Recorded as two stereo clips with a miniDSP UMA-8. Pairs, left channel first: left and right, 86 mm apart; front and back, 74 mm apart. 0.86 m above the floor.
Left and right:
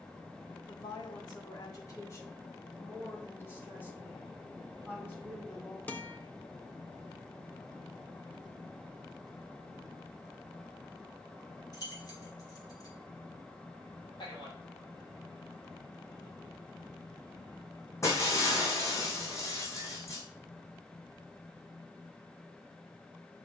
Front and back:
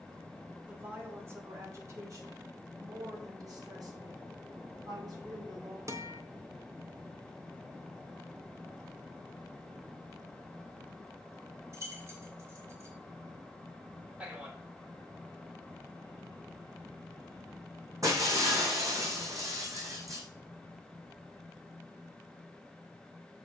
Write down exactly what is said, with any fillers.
The violence of her agitation more than distressed me. I was really alone. Second one.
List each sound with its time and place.
0.7 s a woman speaking: 110° left, 1.2 m; by 5.8 s 160° left, 4.5 m
5.9 s a guitar: 155° left, 0.6 m
11.7 s keys jangling: 130° left, 1.6 m
14.2 s a man speaking: 110° left, 3 m
18.0 s breaking glass: 140° left, 2.5 m